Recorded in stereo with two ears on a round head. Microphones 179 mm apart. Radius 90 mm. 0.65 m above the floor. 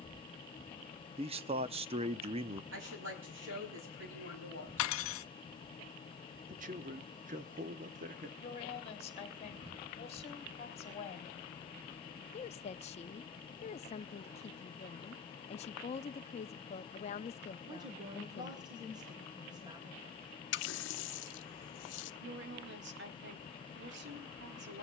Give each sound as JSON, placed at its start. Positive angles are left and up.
{"t": 1.2, "sound": "a man speaking", "side_deg": -30, "distance_m": 0.7}
{"t": 2.7, "sound": "a woman speaking", "side_deg": -70, "distance_m": 6.0}
{"t": 4.8, "sound": "cutlery clinking", "side_deg": 75, "distance_m": 0.6}
{"t": 6.5, "sound": "a man speaking", "side_deg": -40, "distance_m": 1.2}
{"t": 8.4, "sound": "a woman speaking", "side_deg": 30, "distance_m": 3.0}
{"t": 12.3, "sound": "a woman speaking", "side_deg": 30, "distance_m": 0.6}
{"t": 17.7, "sound": "a woman speaking", "side_deg": -20, "distance_m": 3.0}
{"t": 20.5, "sound": "a running tap", "side_deg": 60, "distance_m": 0.8}
{"t": 22.2, "sound": "a woman speaking", "side_deg": -60, "distance_m": 2.0}